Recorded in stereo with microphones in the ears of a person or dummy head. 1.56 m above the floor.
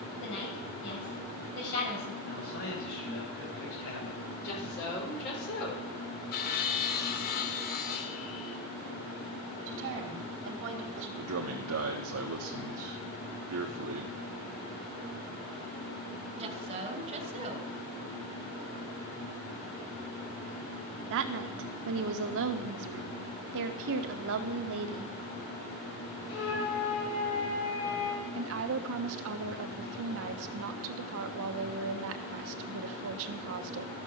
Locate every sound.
0.2 s a woman speaking: 80° left, 7.5 m
2.2 s a man speaking: 70° left (ahead or behind), 6 m
4.4 s a woman speaking: 60° left (ahead or behind), 6 m
6.3 s sawing: 40° left (ahead or behind), 0.8 m
9.7 s a woman speaking: 65° right (ahead or behind), 1.8 m
11.2 s a man speaking: 75° right (ahead or behind), 1.0 m
16.4 s a woman speaking: 30° right (ahead or behind), 2.5 m
21.1 s a woman speaking: 75° right (ahead or behind), 0.9 m
26.3 s a flute: 80° left, 5 m
28.4 s a woman speaking: 70° right (ahead or behind), 1.0 m